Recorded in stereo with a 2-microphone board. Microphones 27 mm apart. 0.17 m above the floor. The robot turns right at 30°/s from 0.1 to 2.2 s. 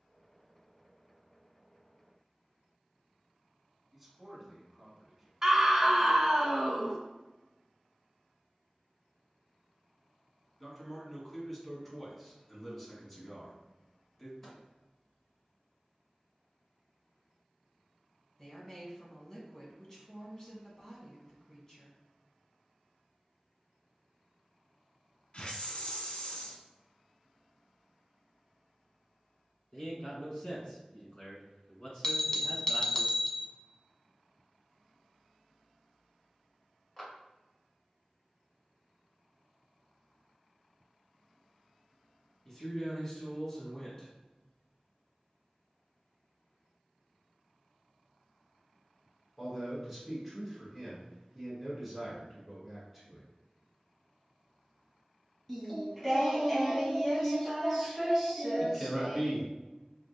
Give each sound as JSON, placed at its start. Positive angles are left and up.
{"t": 3.9, "sound": "a man speaking", "side_deg": -5, "distance_m": 1.2}
{"t": 5.4, "sound": "a scream", "side_deg": -25, "distance_m": 1.0}
{"t": 10.6, "sound": "a man speaking", "side_deg": 5, "distance_m": 1.3}
{"t": 14.4, "sound": "a microwave", "side_deg": 15, "distance_m": 1.7}
{"t": 18.4, "sound": "a woman speaking", "side_deg": 20, "distance_m": 1.2}
{"t": 25.3, "sound": "a hiss", "side_deg": 45, "distance_m": 0.6}
{"t": 29.7, "sound": "a man speaking", "side_deg": 40, "distance_m": 1.8}
{"t": 32.0, "sound": "a bell", "side_deg": 20, "distance_m": 0.5}
{"t": 37.0, "sound": "a clap", "side_deg": 20, "distance_m": 1.6}
{"t": 42.5, "sound": "a man speaking", "side_deg": 20, "distance_m": 1.1}
{"t": 49.4, "sound": "a man speaking", "side_deg": 10, "distance_m": 1.5}
{"t": 55.5, "sound": "singing", "side_deg": 10, "distance_m": 1.2}
{"t": 58.6, "sound": "a man speaking", "side_deg": 15, "distance_m": 1.3}